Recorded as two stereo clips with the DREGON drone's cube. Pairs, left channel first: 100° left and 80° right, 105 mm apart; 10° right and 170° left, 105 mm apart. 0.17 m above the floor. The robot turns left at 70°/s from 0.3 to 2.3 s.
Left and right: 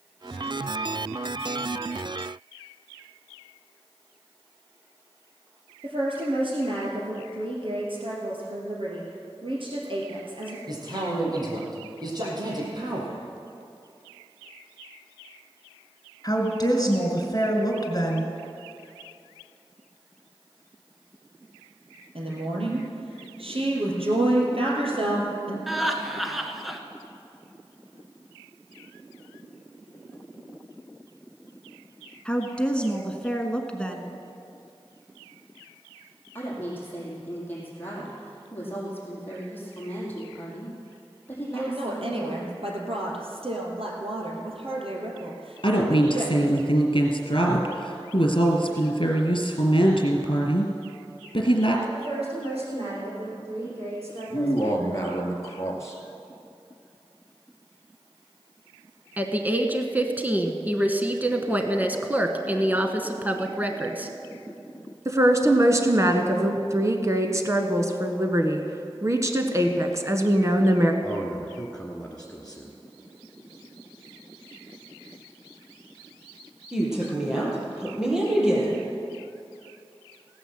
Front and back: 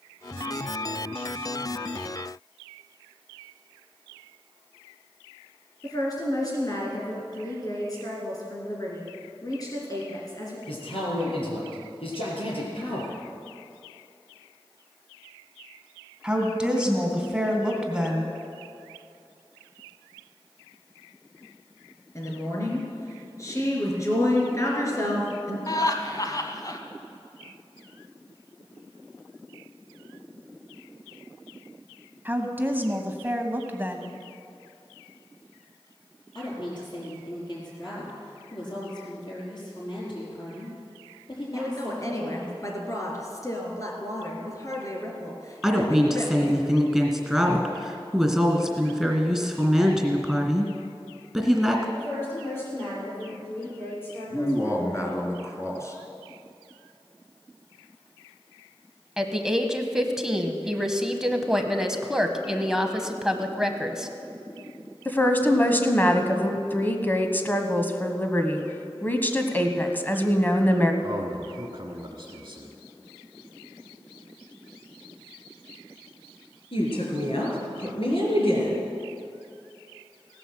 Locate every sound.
5.8 s a woman speaking: 60° right, 2.5 m
10.7 s a man speaking: 30° right, 4.5 m
16.2 s a woman speaking: 90° left, 2 m
22.1 s a woman speaking: 70° right, 3 m
25.7 s laughter: 10° left, 1.4 m
32.2 s a woman speaking: 155° left, 1.1 m
36.4 s a woman speaking: 30° left, 5.5 m
41.5 s a woman speaking: 65° right, 3 m
45.6 s a woman speaking: 80° left, 2 m
52.0 s a woman speaking: 75° right, 6.5 m
54.3 s a man speaking: 45° left, 2 m
59.2 s a woman speaking: 115° right, 1.1 m
65.0 s a woman speaking: 65° right, 1.2 m
71.0 s a man speaking: 175° left, 1.3 m
76.7 s a woman speaking: 5° left, 4 m